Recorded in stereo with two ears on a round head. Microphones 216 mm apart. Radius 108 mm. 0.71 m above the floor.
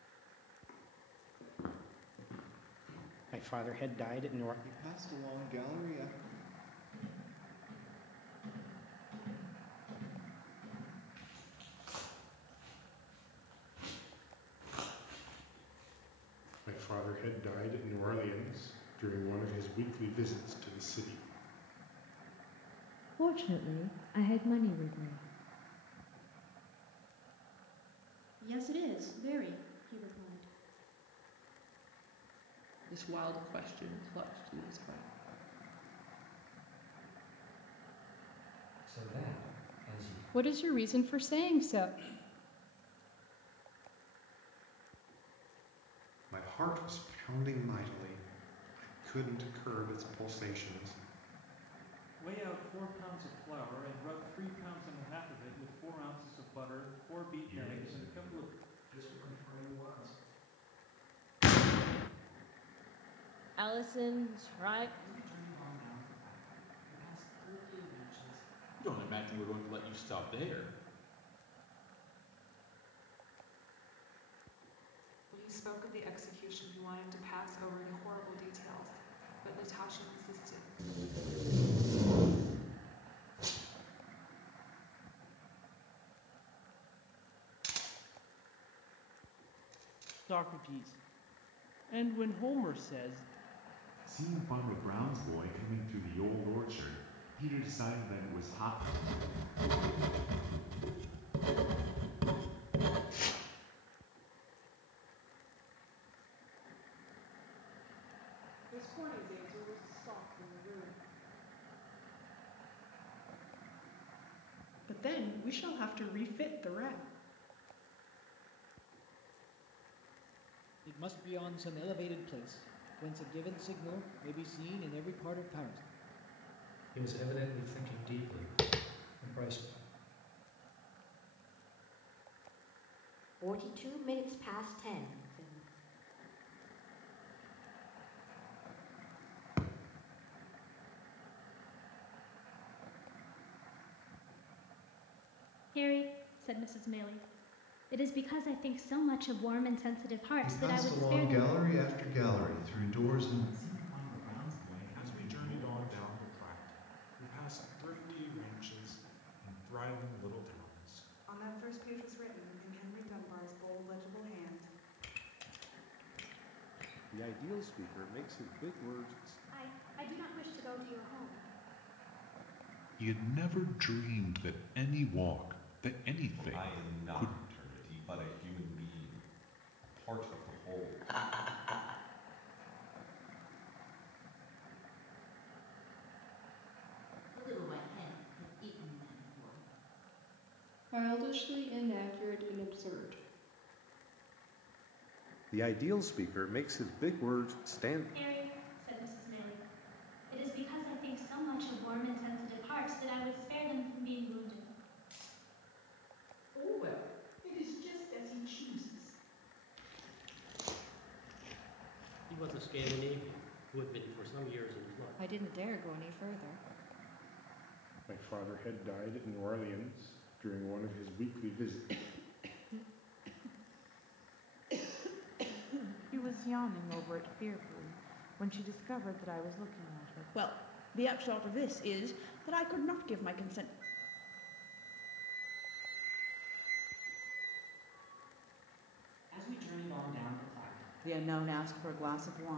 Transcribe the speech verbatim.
My father had died at North. He passed along Gallery Avenue. My father had died at New Orleans during one of his weekly visits to the city. Fortunately, I had money with me. Yes, it is, very, he replied. This wild question clutched in his heart. So that, as you... What is your reason for saying so? My heart was pounding mightily. I couldn't curb its pulsations. Weigh out four pounds of flour and rub three pounds and a half of it with four ounces of butter, four beaten Here eggs, and a couple of... Just what my friend wants. Allison's right. We'll be turning on now at the pipe. We passed thirty-eight inches. You don't imagine we're going to let you stop there? When he spoke of the execution, he wanted to pass over the horrible details, but Natasha insisted. Socrates. And when Homer says, seeing Farmer Brown's boy coming through the old orchard, Peter decided that it was hot. His corning's answer was to stalk from the room. But then we shall have to refit the rack. It must be on some elevated place, whence a given signal may be seen in every part of Paris. He was evidently thinking deeply, and Bryce... Forty-two minutes past ten, said he. Harry, said Missus Maylie, it is because I think so much of warm and sensitive hearts that I would spare them. He passed along gallery after gallery, through doors and... Seeing Farmer Brown's boy... As we journeyed on down the tract, we passed thrifty ranches and thriving little towns. On that first page was written, in Henry Dunbar's bold, legible hand. The ideal speaker makes his big words... I, I do not wish to go to your home. He had never dreamed that any walk, that anything... I am not could... eternity, but a human being, a part of the whole. The little white hen had eaten them for him. Childishly inaccurate and absurd. The ideal speaker makes his big words stand... Harry, said Missus Maylie, it is because I think so much of warm and sensitive hearts that I would spare them from being wounded. Oh well, it is just as he chooses. He was a Scandinavian who had been for some years in flux. I didn't dare go any further. My father had died at New Orleans during one of his weekly visits. He was yawning over it fearfully when she discovered that I was looking at her. Well, the upshot of this is that I could not give my consent. As we journeyed on down the Platte, the unknown asked for a glass of wine.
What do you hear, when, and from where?
0.7 s footsteps: 30° left (ahead or behind), 1.8 m; by 3.1 s 75° left (ahead or behind), 3 m
3.3 s a man speaking: centre (ahead or behind), 0.6 m
4.6 s a man speaking: 30° right (ahead or behind), 1.1 m
6.2 s a rattle: 80° right, 5.5 m
11.2 s footsteps: 70° right (ahead or behind), 6 m; by 16.6 s 75° right (ahead or behind), 3 m
16.7 s a man speaking: 65° left (ahead or behind), 1.9 m
23.2 s a woman speaking: 35° left (ahead or behind), 0.6 m
28.4 s a woman speaking: 45° right (ahead or behind), 1.5 m
32.9 s a woman speaking: 40° right (ahead or behind), 1.3 m
38.9 s a man speaking: 25° right (ahead or behind), 4.5 m
40.3 s a woman speaking: 20° left (ahead or behind), 0.6 m
42.0 s throat clearing: 65° left (ahead or behind), 2.5 m
46.3 s a man speaking: 45° right (ahead or behind), 1.8 m
52.2 s a man speaking: 10° left (ahead or behind), 1.4 m
57.5 s a man speaking: 80° right, 6.5 m
61.4 s an explosion: 50° left (ahead or behind), 0.5 m
63.6 s a woman speaking: 20° right (ahead or behind), 0.5 m
65.0 s a man speaking: 80° right, 4 m
68.8 s a man speaking: 20° left (ahead or behind), 1.8 m
75.3 s a woman speaking: 75° left (ahead or behind), 2 m
80.8 s tape being pulled: 15° right (ahead or behind), 1.3 m
87.6 s a camera shutter: 45° right (ahead or behind), 1.4 m
90.3 s a man speaking: 30° left (ahead or behind), 0.6 m
94.1 s a man speaking: 70° right (ahead or behind), 1.2 m
98.8 s writing: 60° right (ahead or behind), 1.2 m
103.1 s a whoosh: 35° left (ahead or behind), 1.1 m
108.7 s a woman speaking: 20° right (ahead or behind), 1.4 m
114.9 s a woman speaking: 40° left (ahead or behind), 1.4 m
120.9 s a man speaking: 20° left (ahead or behind), 0.7 m
127.0 s a man speaking: 50° left (ahead or behind), 2.5 m
128.6 s tapping: 5° left (ahead or behind), 0.6 m
133.4 s a woman speaking: 5° left (ahead or behind), 1.8 m
139.6 s a thud: 10° right (ahead or behind), 0.6 m
145.8 s a woman speaking: 40° left (ahead or behind), 0.8 m
150.4 s a man speaking: 60° left (ahead or behind), 3 m
153.5 s a man speaking: 80° right, 7.5 m
154.9 s a man speaking: 65° left (ahead or behind), 2.5 m
161.3 s a woman speaking: 70° left (ahead or behind), 2.5 m
165.0 s a pop: 50° left (ahead or behind), 1.2 m
167.1 s a man speaking: 15° left (ahead or behind), 0.6 m
169.5 s a woman speaking: 10° right (ahead or behind), 2 m
173.0 s a man speaking: 35° left (ahead or behind), 0.9 m
176.4 s a man speaking: 10° right (ahead or behind), 3.5 m
181.0 s laughter: 5° left (ahead or behind), 2.5 m
187.3 s a woman speaking: 15° left (ahead or behind), 6 m
190.9 s a woman speaking: 30° right (ahead or behind), 1.9 m
195.5 s a man speaking: 10° left (ahead or behind), 0.6 m
198.1 s a woman speaking: 70° right (ahead or behind), 4 m
205.1 s a camera shutter: 5° right (ahead or behind), 3.5 m
206.6 s a woman speaking: 75° left (ahead or behind), 2.5 m
209.8 s footsteps: 30° right (ahead or behind), 1.6 m; by 213.0 s 50° left (ahead or behind), 1.1 m
212.3 s a man speaking: 50° left (ahead or behind), 1.8 m
215.2 s a woman speaking: 25° right (ahead or behind), 0.7 m
218.1 s a man speaking: 5° left (ahead or behind), 1.0 m
221.9 s a cough: 35° right (ahead or behind), 0.8 m
226.1 s a woman speaking: 5° left (ahead or behind), 0.7 m
230.3 s a woman speaking: 30° left (ahead or behind), 0.8 m
233.8 s a flute: 80° right, 2 m
239.3 s a man speaking: 30° right (ahead or behind), 5 m
241.0 s a woman speaking: 15° right (ahead or behind), 0.8 m